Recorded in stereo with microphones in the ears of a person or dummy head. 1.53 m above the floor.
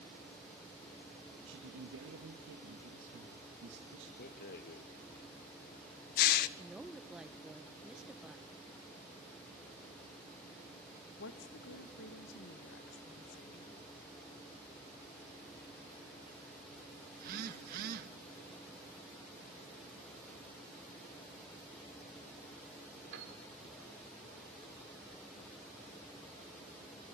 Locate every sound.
1.4 s a man speaking: 90° right, 2.5 m
4.2 s a rattle: 55° left (ahead or behind), 1.1 m
6.6 s a woman speaking: 5° right (ahead or behind), 1.2 m
11.2 s a woman speaking: 60° left (ahead or behind), 1.4 m
17.1 s a phone buzzing: 50° right (ahead or behind), 1.3 m
23.1 s a piano: 70° right (ahead or behind), 3 m